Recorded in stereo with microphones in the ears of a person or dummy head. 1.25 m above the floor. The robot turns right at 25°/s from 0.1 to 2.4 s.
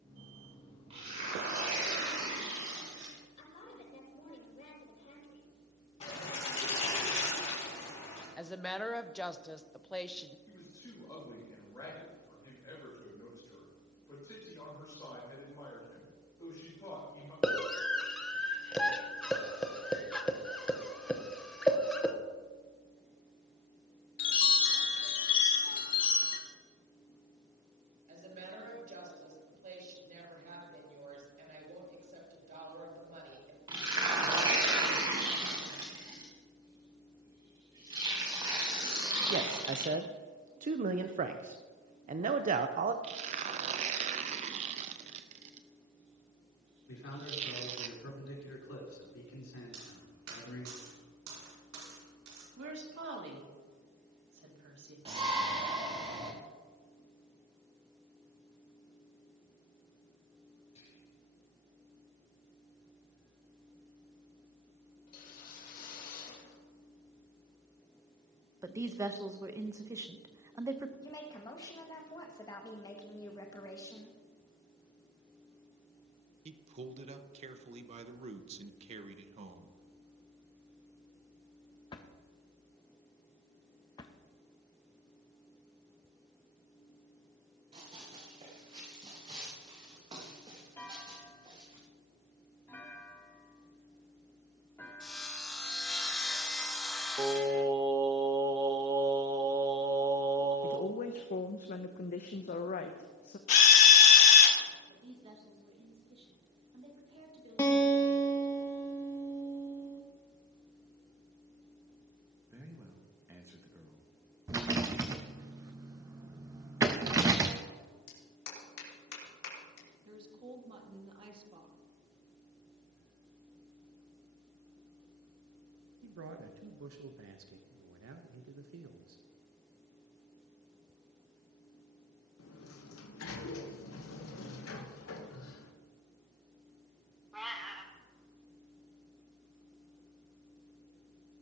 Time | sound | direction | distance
0.9 | tearing paper | 145° right | 6.5 m
3.4 | a woman speaking | 40° left (ahead or behind) | 5.5 m
6.0 | a bird | 30° left (ahead or behind) | 5.5 m
8.4 | a woman speaking | centre (ahead or behind) | 0.5 m
10.5 | a man speaking | 15° left (ahead or behind) | 7 m
17.4 | a scream | 5° left (ahead or behind) | 0.9 m
24.2 | a chime | 35° left (ahead or behind) | 0.9 m
28.1 | a woman speaking | 50° right (ahead or behind) | 7 m
33.7 | tearing paper | 20° right (ahead or behind) | 2.5 m
39.3 | a man speaking | 40° right (ahead or behind) | 0.6 m
43.0 | tearing paper | 40° right (ahead or behind) | 0.8 m
46.9 | a man speaking | 70° left (ahead or behind) | 3.5 m
49.7 | a dropped coin | 80° right | 6.5 m
52.6 | a woman speaking | 60° right (ahead or behind) | 2.5 m
55.0 | a shout | 30° right (ahead or behind) | 2.5 m
60.8 | whispering | 30° left (ahead or behind) | 6 m
65.1 | a whoosh | 55° left (ahead or behind) | 2 m
68.6 | a woman speaking | 15° right (ahead or behind) | 0.8 m
71.0 | a woman speaking | 20° left (ahead or behind) | 1.6 m
76.5 | a man speaking | 35° right (ahead or behind) | 1.1 m
81.9 | a drawer | 20° left (ahead or behind) | 0.6 m
87.7 | running footsteps | 30° right (ahead or behind) | 3.5 m
90.8 | a clunk | 15° left (ahead or behind) | 2.5 m
95.0 | sawing | 10° left (ahead or behind) | 0.8 m
97.2 | singing | 25° right (ahead or behind) | 1.2 m
100.6 | a woman speaking | 40° left (ahead or behind) | 0.7 m
103.5 | a drill | 40° left (ahead or behind) | 1.4 m
104.9 | a woman speaking | 30° right (ahead or behind) | 2 m
107.6 | a guitar | 20° left (ahead or behind) | 1.2 m
112.5 | a man speaking | 15° right (ahead or behind) | 1.4 m
114.5 | a rattle | 15° right (ahead or behind) | 0.5 m
118.1 | a clap | 75° left (ahead or behind) | 3.5 m
120.0 | a woman speaking | 30° right (ahead or behind) | 1.7 m
126.0 | a man speaking | 75° right (ahead or behind) | 0.8 m
132.4 | a sliding door | 85° left | 1.0 m
137.3 | a cat meowing | centre (ahead or behind) | 1.6 m